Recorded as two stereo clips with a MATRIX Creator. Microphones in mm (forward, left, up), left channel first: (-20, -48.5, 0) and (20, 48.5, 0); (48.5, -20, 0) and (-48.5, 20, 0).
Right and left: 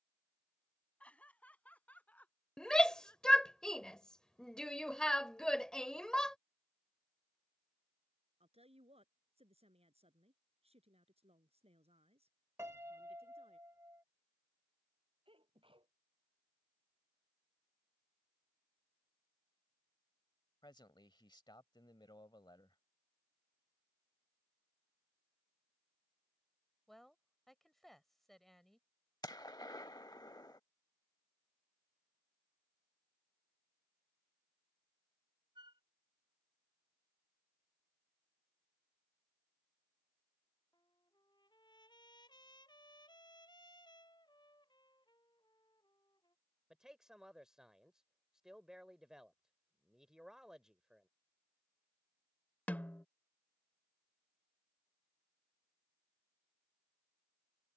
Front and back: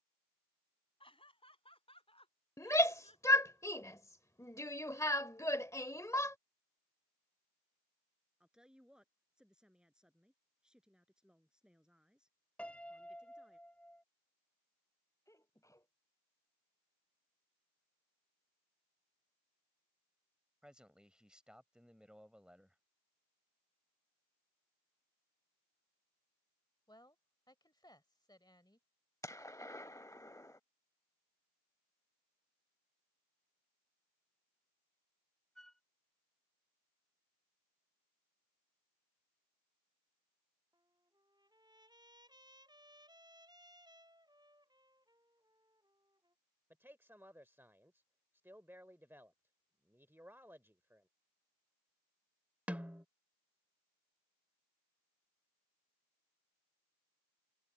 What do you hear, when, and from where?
1.0 s laughter: 35° right; by 3.6 s 40° right
2.6 s a shout: 35° right
8.4 s a woman speaking: 75° left
12.6 s a piano: 45° left
15.2 s a sneeze: 40° left
20.6 s a man speaking: 125° right
26.9 s a woman speaking: 25° right
29.2 s a gunshot: 70° right
35.5 s a flute: 60° left
40.7 s a trumpet: 155° right
46.7 s a man speaking: 145° left
52.7 s a snare drum: 155° right